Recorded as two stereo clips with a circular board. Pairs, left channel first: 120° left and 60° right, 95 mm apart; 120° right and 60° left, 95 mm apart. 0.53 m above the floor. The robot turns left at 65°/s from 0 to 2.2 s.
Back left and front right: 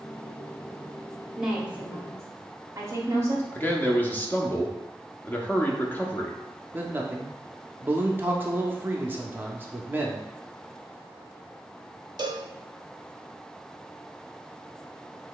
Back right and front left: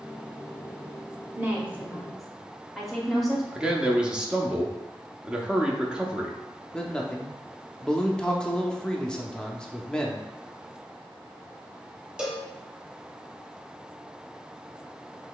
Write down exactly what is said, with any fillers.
Nee, semana. I take no such. Again, there was a stumble and a hurried recovery. But nothing. Balloon talks a little freely sometimes with men.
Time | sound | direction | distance
1.4 | a woman speaking | 25° left | 1.0 m
3.5 | a man speaking | 125° left | 0.7 m
6.7 | a man speaking | 55° right | 0.6 m
12.2 | a cowbell | 20° right | 0.8 m